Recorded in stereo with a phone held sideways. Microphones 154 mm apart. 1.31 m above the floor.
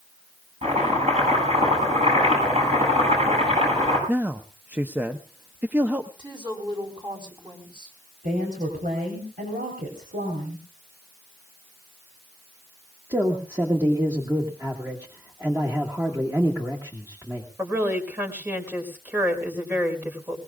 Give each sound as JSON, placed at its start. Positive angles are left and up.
{"t": 0.6, "sound": "chopping", "side_deg": -50, "distance_m": 8.0}
{"t": 4.1, "sound": "a man speaking", "side_deg": -10, "distance_m": 0.7}
{"t": 6.2, "sound": "a woman speaking", "side_deg": -30, "distance_m": 5.0}
{"t": 8.2, "sound": "a woman speaking", "side_deg": -80, "distance_m": 4.0}
{"t": 13.1, "sound": "a man speaking", "side_deg": -20, "distance_m": 1.9}
{"t": 17.6, "sound": "a woman speaking", "side_deg": -15, "distance_m": 4.5}